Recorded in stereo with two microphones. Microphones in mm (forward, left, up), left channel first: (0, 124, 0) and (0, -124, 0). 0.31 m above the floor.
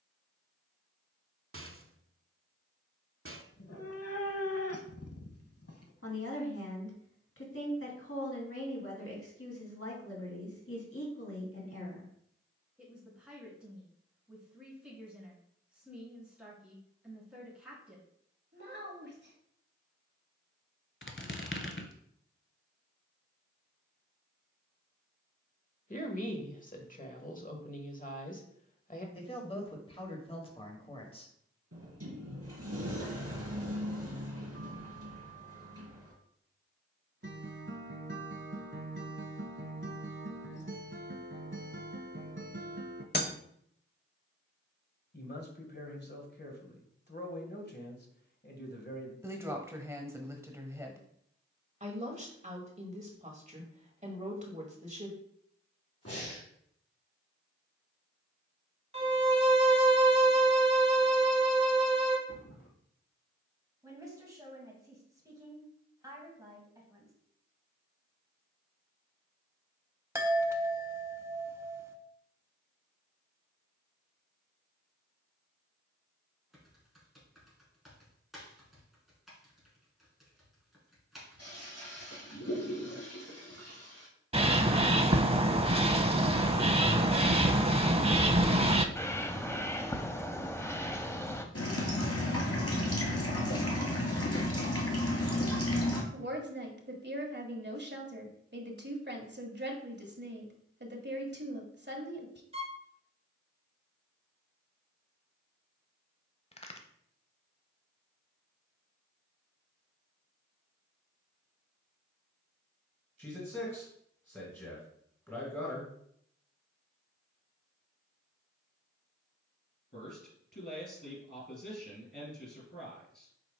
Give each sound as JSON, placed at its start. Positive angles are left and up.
{"t": 1.5, "sound": "a rattle", "side_deg": -60, "distance_m": 0.7}
{"t": 3.5, "sound": "a cat meowing", "side_deg": 70, "distance_m": 0.8}
{"t": 6.0, "sound": "a woman speaking", "side_deg": 60, "distance_m": 2.5}
{"t": 12.8, "sound": "a woman speaking", "side_deg": -5, "distance_m": 3.5}
{"t": 18.5, "sound": "a child speaking", "side_deg": -45, "distance_m": 1.6}
{"t": 21.0, "sound": "a squeak", "side_deg": 50, "distance_m": 0.8}
{"t": 25.9, "sound": "a woman speaking", "side_deg": 35, "distance_m": 1.1}
{"t": 29.1, "sound": "a man speaking", "side_deg": 25, "distance_m": 1.3}
{"t": 31.7, "sound": "a sliding door", "side_deg": -70, "distance_m": 2.5}
{"t": 37.2, "sound": "a guitar", "side_deg": -50, "distance_m": 0.8}
{"t": 43.1, "sound": "breaking glass", "side_deg": 40, "distance_m": 0.8}
{"t": 45.1, "sound": "a man speaking", "side_deg": 40, "distance_m": 1.4}
{"t": 49.2, "sound": "a woman speaking", "side_deg": -10, "distance_m": 1.1}
{"t": 51.8, "sound": "a woman speaking", "side_deg": -30, "distance_m": 1.4}
{"t": 56.0, "sound": "breathing", "side_deg": 75, "distance_m": 2.5}
{"t": 58.9, "sound": "a violin", "side_deg": -25, "distance_m": 1.1}
{"t": 62.3, "sound": "a thud", "side_deg": 85, "distance_m": 3.0}
{"t": 63.8, "sound": "a woman speaking", "side_deg": -15, "distance_m": 2.5}
{"t": 70.2, "sound": "a chime", "side_deg": -10, "distance_m": 0.6}
{"t": 76.5, "sound": "typing on a keyboard", "side_deg": 0, "distance_m": 3.0}
{"t": 81.4, "sound": "a toilet flushing", "side_deg": 75, "distance_m": 3.0}
{"t": 84.3, "sound": "a bird", "side_deg": -25, "distance_m": 0.5}
{"t": 89.0, "sound": "a bird", "side_deg": 10, "distance_m": 0.6}
{"t": 91.5, "sound": "dripping", "side_deg": 70, "distance_m": 1.5}
{"t": 96.1, "sound": "a woman speaking", "side_deg": -45, "distance_m": 1.3}
{"t": 102.5, "sound": "a violin", "side_deg": -25, "distance_m": 0.8}
{"t": 106.5, "sound": "a crack", "side_deg": 25, "distance_m": 0.7}
{"t": 113.2, "sound": "a man speaking", "side_deg": 10, "distance_m": 1.8}
{"t": 119.9, "sound": "a man speaking", "side_deg": 45, "distance_m": 3.0}